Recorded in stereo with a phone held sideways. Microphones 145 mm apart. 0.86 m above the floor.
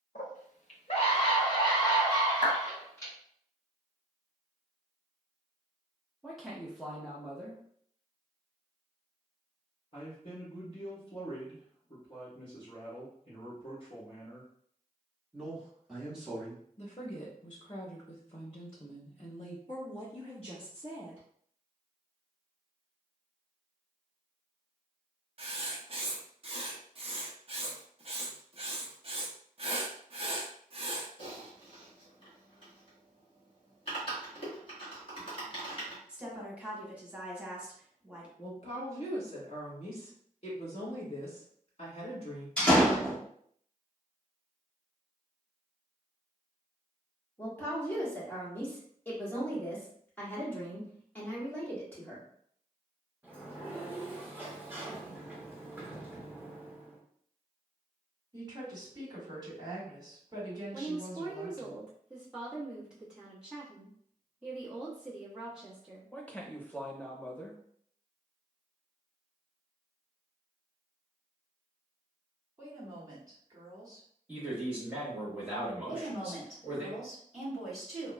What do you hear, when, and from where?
0.1 s a scream: 60° left (ahead or behind), 0.5 m; by 3.1 s 20° left (ahead or behind), 1.8 m
2.4 s a clap: 55° right (ahead or behind), 1.2 m
6.2 s a man speaking: centre (ahead or behind), 0.6 m
9.9 s a man speaking: 45° left (ahead or behind), 2.0 m
15.3 s a man speaking: 5° right (ahead or behind), 1.1 m
16.8 s a woman speaking: 35° left (ahead or behind), 0.6 m
19.7 s a woman speaking: 45° left (ahead or behind), 1.9 m
25.4 s writing: 40° right (ahead or behind), 0.6 m
31.2 s typing on a keyboard: 40° left (ahead or behind), 1.9 m
36.1 s a woman speaking: 10° right (ahead or behind), 0.8 m
38.4 s a woman speaking: 40° left (ahead or behind), 2.0 m
42.6 s a door slam: 10° left (ahead or behind), 1.3 m
47.4 s a woman speaking: 15° left (ahead or behind), 1.6 m
53.2 s a sliding door: 15° right (ahead or behind), 0.7 m
58.3 s a woman speaking: 25° right (ahead or behind), 1.4 m
60.7 s a woman speaking: 5° right (ahead or behind), 1.0 m
66.1 s a man speaking: 10° left (ahead or behind), 0.6 m
72.6 s a woman speaking: 25° right (ahead or behind), 1.2 m
74.3 s a man speaking: 10° right (ahead or behind), 1.4 m
75.9 s a woman speaking: centre (ahead or behind), 1.7 m